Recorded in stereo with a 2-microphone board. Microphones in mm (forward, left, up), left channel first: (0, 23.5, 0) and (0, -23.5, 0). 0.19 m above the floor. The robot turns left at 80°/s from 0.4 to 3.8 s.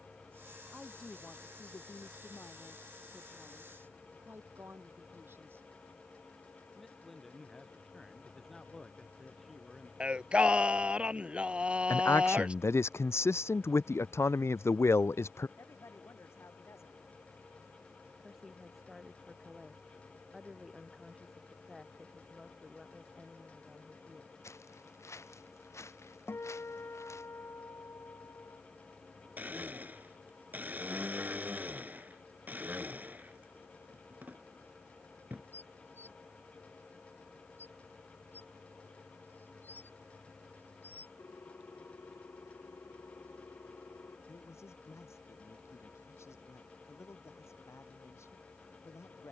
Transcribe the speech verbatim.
"I do want to see the Venus de Milo," said Charlie, quite gone with impatience. Miss Linden had returned, but did not look as if she were in the... Oh God, I'm lost! An action that is consistent with the autonomy of the will is per... Everybody wonders how he does it. Percy had started for Calais, utterly unconscious of the fact that his most relentless enemy was on his heels. It was his breast that made Peter catch his breath, a little gasp bad news, for that breath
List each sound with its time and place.
0.7 s a woman speaking: 165° right; by 5.7 s 55° right
6.8 s a man speaking: 5° left (ahead or behind)
10.0 s singing: 25° right (ahead or behind)
11.9 s a man speaking: 70° left (ahead or behind)
15.6 s a woman speaking: 65° left (ahead or behind)
18.2 s a woman speaking: 5° right (ahead or behind)
24.4 s footsteps: 85° left
26.3 s a guitar: 60° left (ahead or behind)
29.4 s a blender: 40° right (ahead or behind)
35.5 s dishes clattering: 45° left (ahead or behind)
41.2 s a ringtone: 80° left
44.3 s a man speaking: 75° left (ahead or behind)